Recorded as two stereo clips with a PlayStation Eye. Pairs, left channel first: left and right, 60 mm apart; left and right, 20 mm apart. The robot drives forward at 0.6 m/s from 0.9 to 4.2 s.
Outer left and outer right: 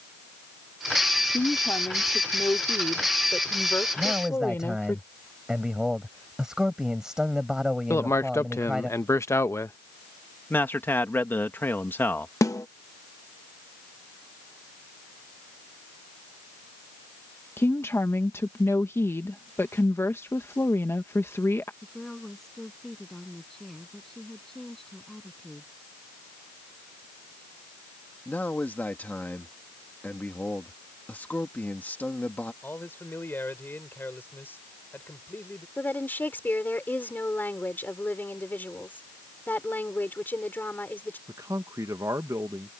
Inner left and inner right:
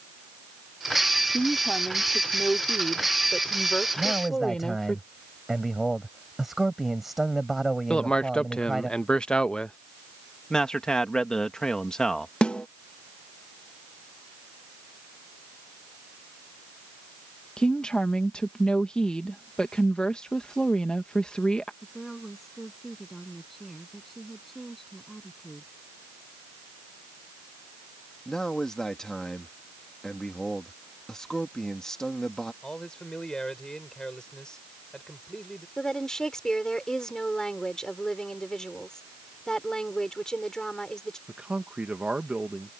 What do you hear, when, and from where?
1.3 s a woman speaking: 65° left (ahead or behind); by 5.0 s 40° left (ahead or behind)
4.0 s a man speaking: 10° right (ahead or behind)
7.9 s a man speaking: 50° left (ahead or behind)
10.5 s a man speaking: 35° left (ahead or behind)
12.4 s a snare drum: 65° left (ahead or behind)
17.6 s a woman speaking: 45° left (ahead or behind)
21.8 s a woman speaking: 5° left (ahead or behind)
28.2 s a man speaking: 30° left (ahead or behind)
32.6 s a man speaking: 35° left (ahead or behind)
35.8 s a woman speaking: 30° left (ahead or behind)
41.3 s a man speaking: 70° right (ahead or behind)